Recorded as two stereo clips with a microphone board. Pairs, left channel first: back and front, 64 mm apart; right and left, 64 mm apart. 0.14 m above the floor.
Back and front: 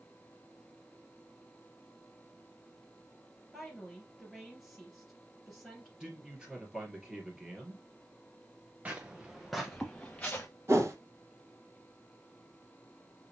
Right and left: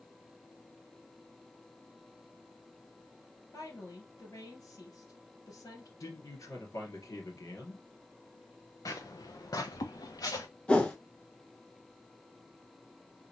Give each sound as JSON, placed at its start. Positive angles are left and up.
{"t": 3.5, "sound": "a woman speaking", "azimuth_deg": -80, "distance_m": 3.0}
{"t": 6.0, "sound": "a man speaking", "azimuth_deg": -75, "distance_m": 2.0}
{"t": 8.8, "sound": "footsteps", "azimuth_deg": -65, "distance_m": 1.0}
{"t": 10.7, "sound": "a whoosh", "azimuth_deg": -25, "distance_m": 1.0}